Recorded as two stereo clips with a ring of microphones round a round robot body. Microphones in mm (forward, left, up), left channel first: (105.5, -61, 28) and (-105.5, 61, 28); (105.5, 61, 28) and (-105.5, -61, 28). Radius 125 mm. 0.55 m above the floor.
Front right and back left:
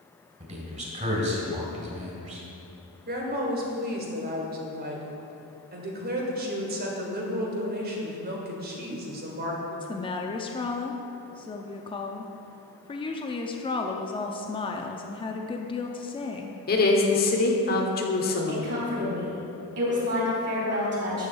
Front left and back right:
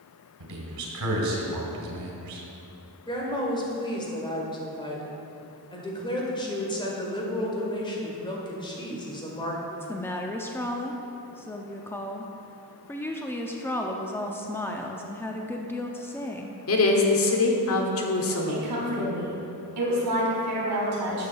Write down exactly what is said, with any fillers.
Deepest courtesy walked his manners. Grandma was pleased that I was invited, and declared that she would send a liberal donation of milk and cheese as a mark. What's the matter, Estralla? Sylvia called. For usually Estralla was all smiles and had a good deal to say. It is the city of Jerusalem. Be comforted. It was like a farewell touch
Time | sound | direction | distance
0.4 | a man speaking | 150° right | 2.5 m
3.1 | a woman speaking | 100° left | 1.8 m
9.7 | a woman speaking | 30° right | 0.6 m
16.7 | a woman speaking | 15° left | 1.4 m
18.5 | a woman speaking | 165° right | 3.5 m